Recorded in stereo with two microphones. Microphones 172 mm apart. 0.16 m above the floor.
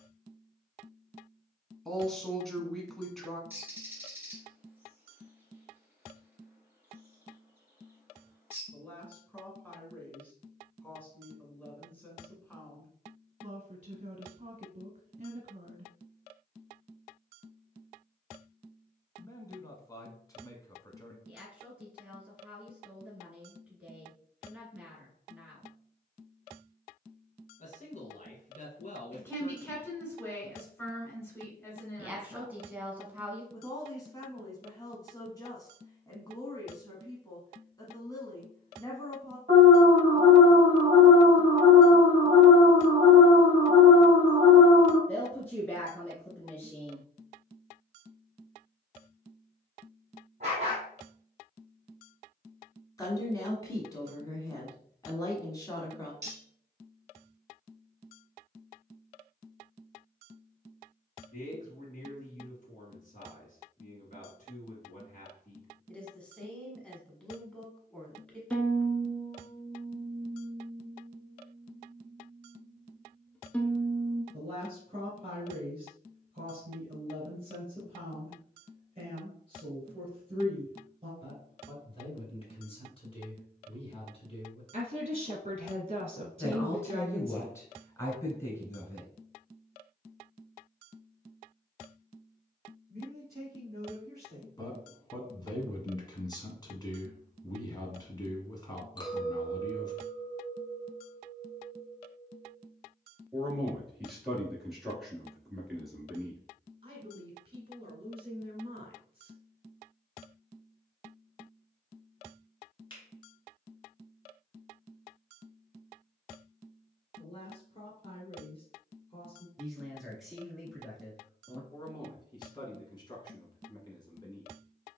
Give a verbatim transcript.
All Soldier Weekly Truck. The last crop I raised cost me eleven cents a pound. Lawford took out his pocketbook and a card. Men do not fight to make a fraternity. The actual details of how you stole the money today do not matter now. A single life doth well with It can be kept in this way, as firm and sweet as in an The actual details of how you With all these families beheld so just and glorious her people, that the lily never upon They'll put you back on the clipping machine. Thunder now peaked over her head, and lightning shot across. The eggs were nearly uniform in size, being about two and one half feet. It is the same as the Blue Book or the Pippin. The last crop I raised cost me eleven cents a pound and sold for three. But what they wouldn't consent to do, we had to do. After the shepherd had thus obtained then I'll the tell you what, I've been thinking of it. Merely taking note of your state. But what they wouldn't consent to do, we had to do without the formality of. For a moment, he studied the construction of the mechanism beneath. I believe people are losing their minds. The last crop I raised cost me. These lands are exceedingly productive. For a moment, he studied the construction of the mechanism beneath.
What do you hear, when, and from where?
1.9 s a man speaking: centre (ahead or behind), 1.3 m
3.5 s a bird: 10° right (ahead or behind), 1.4 m
8.7 s a woman speaking: 10° left (ahead or behind), 1.8 m
13.4 s a woman speaking: 35° right (ahead or behind), 1.2 m
19.2 s a man speaking: 20° left (ahead or behind), 1.2 m
21.3 s a woman speaking: 10° right (ahead or behind), 2.5 m
27.6 s a man speaking: 45° left (ahead or behind), 1.6 m
29.1 s a woman speaking: 15° left (ahead or behind), 1.9 m
32.0 s a woman speaking: 10° right (ahead or behind), 1.3 m
33.5 s a woman speaking: 20° left (ahead or behind), 1.0 m
39.5 s an alarm: 35° right (ahead or behind), 3 m
45.1 s a woman speaking: 10° left (ahead or behind), 1.9 m
50.4 s a dog barking: 40° right (ahead or behind), 2.5 m
53.0 s a woman speaking: 20° left (ahead or behind), 1.6 m
56.2 s cutlery clinking: 40° right (ahead or behind), 1.4 m
61.3 s a man speaking: 50° left (ahead or behind), 2 m
65.9 s a woman speaking: 5° left (ahead or behind), 1.5 m
68.5 s a violin: 5° left (ahead or behind), 0.8 m
74.3 s a woman speaking: 30° right (ahead or behind), 2.5 m
81.2 s a man speaking: 35° left (ahead or behind), 2 m
84.7 s a woman speaking: 40° right (ahead or behind), 2.5 m
86.4 s a woman speaking: 15° left (ahead or behind), 2 m
92.9 s a man speaking: centre (ahead or behind), 3 m
94.6 s a man speaking: 25° left (ahead or behind), 1.4 m
99.0 s a clink: 25° left (ahead or behind), 0.9 m
103.3 s a man speaking: centre (ahead or behind), 2.5 m
106.8 s a woman speaking: 30° right (ahead or behind), 1.8 m
112.9 s a finger snap: 25° left (ahead or behind), 2.5 m
117.2 s a woman speaking: 30° left (ahead or behind), 1.8 m
119.6 s a man speaking: centre (ahead or behind), 2.5 m
121.7 s a man speaking: 25° left (ahead or behind), 1.6 m